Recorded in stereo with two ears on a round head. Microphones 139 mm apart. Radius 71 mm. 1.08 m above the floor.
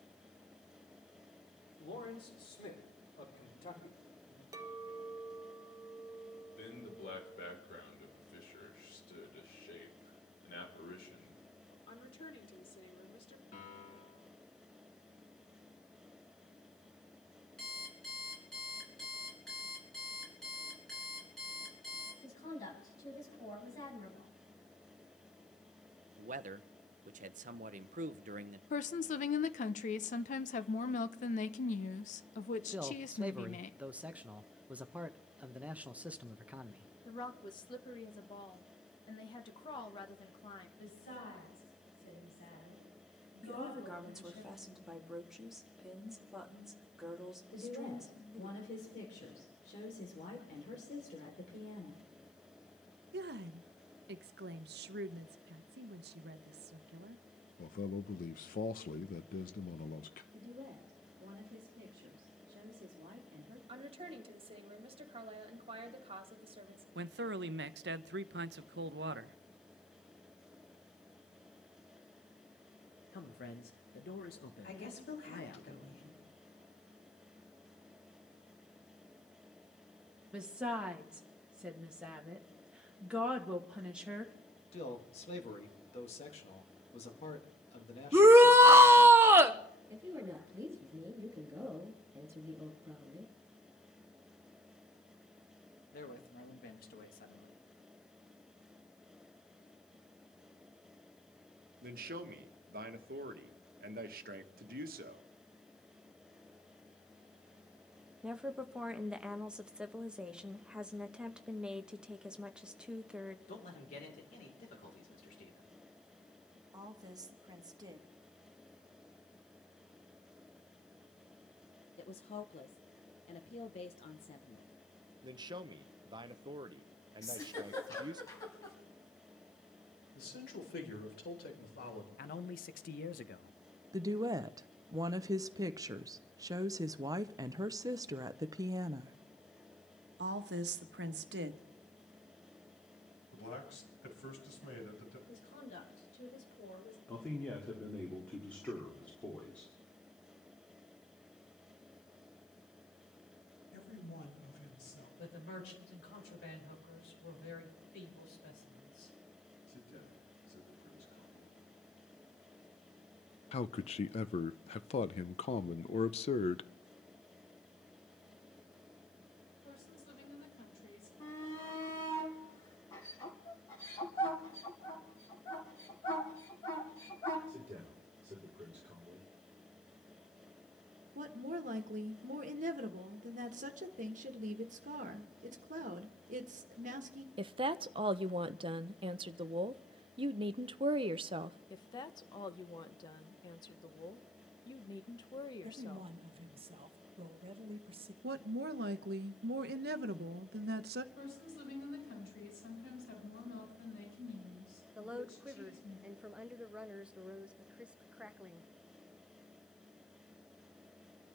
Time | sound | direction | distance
1.8 | a man speaking | 70° left (ahead or behind) | 3.5 m
4.5 | a clink | 20° right (ahead or behind) | 1.1 m
6.6 | a man speaking | 60° left (ahead or behind) | 4 m
11.9 | a woman speaking | 35° left (ahead or behind) | 3 m
13.5 | a piano | 60° left (ahead or behind) | 4 m
17.6 | an alarm clock | 5° left (ahead or behind) | 5 m
22.2 | a woman speaking | 25° left (ahead or behind) | 8 m
26.2 | a man speaking | 50° right (ahead or behind) | 0.6 m
28.7 | a woman speaking | 50° left (ahead or behind) | 0.7 m
32.7 | a man speaking | 10° right (ahead or behind) | 0.6 m
37.0 | a woman speaking | 30° left (ahead or behind) | 1.2 m
40.8 | a woman speaking | 50° left (ahead or behind) | 8.5 m
43.4 | a woman speaking | centre (ahead or behind) | 1.7 m
47.5 | a woman speaking | 45° left (ahead or behind) | 3.5 m
53.1 | a woman speaking | 75° right (ahead or behind) | 0.7 m
57.6 | a man speaking | 60° left (ahead or behind) | 0.8 m
60.3 | a woman speaking | 30° right (ahead or behind) | 2 m
63.7 | a woman speaking | 40° right (ahead or behind) | 1.9 m
67.0 | a man speaking | 75° right (ahead or behind) | 0.6 m
73.1 | a man speaking | 65° left (ahead or behind) | 1.0 m
74.6 | a woman speaking | 70° left (ahead or behind) | 7 m
80.3 | a woman speaking | 5° right (ahead or behind) | 1.3 m
84.7 | a man speaking | 40° left (ahead or behind) | 2.0 m
88.1 | a shout | 15° right (ahead or behind) | 0.8 m
89.9 | a woman speaking | 15° right (ahead or behind) | 8 m
95.9 | a man speaking | 65° left (ahead or behind) | 1.8 m
101.8 | a man speaking | 60° right (ahead or behind) | 1.2 m
108.2 | a woman speaking | 5° right (ahead or behind) | 0.9 m
113.5 | a man speaking | 50° left (ahead or behind) | 3.5 m
116.7 | a woman speaking | 25° right (ahead or behind) | 1.5 m
122.0 | a woman speaking | 40° left (ahead or behind) | 0.8 m
125.2 | a man speaking | 25° right (ahead or behind) | 0.6 m
127.2 | a giggle | 20° left (ahead or behind) | 3 m
130.2 | a man speaking | 70° left (ahead or behind) | 4 m
132.2 | a man speaking | 55° left (ahead or behind) | 0.6 m
133.9 | a woman speaking | 25° right (ahead or behind) | 0.6 m
140.2 | a woman speaking | 80° right | 1.1 m
143.3 | a man speaking | 90° left | 5.5 m
145.3 | a woman speaking | 50° left (ahead or behind) | 4.5 m
147.1 | a man speaking | 10° left (ahead or behind) | 2 m
153.7 | a man speaking | 85° left | 7 m
155.2 | a man speaking | 80° left | 5.5 m
159.7 | a man speaking | 45° left (ahead or behind) | 6.5 m
163.5 | a man speaking | 40° left (ahead or behind) | 0.6 m
169.6 | a woman speaking | 40° left (ahead or behind) | 4.5 m
171.2 | a shout | 30° left (ahead or behind) | 2.5 m
177.5 | a man speaking | 10° right (ahead or behind) | 4 m
181.2 | a woman speaking | 55° right (ahead or behind) | 1.3 m
187.4 | a woman speaking | 35° right (ahead or behind) | 0.6 m
191.7 | a woman speaking | 30° left (ahead or behind) | 0.9 m
195.6 | a man speaking | 40° right (ahead or behind) | 1.2 m
198.2 | a woman speaking | 75° right (ahead or behind) | 0.7 m
201.2 | a woman speaking | 85° left | 10 m
204.9 | a woman speaking | 5° right (ahead or behind) | 0.6 m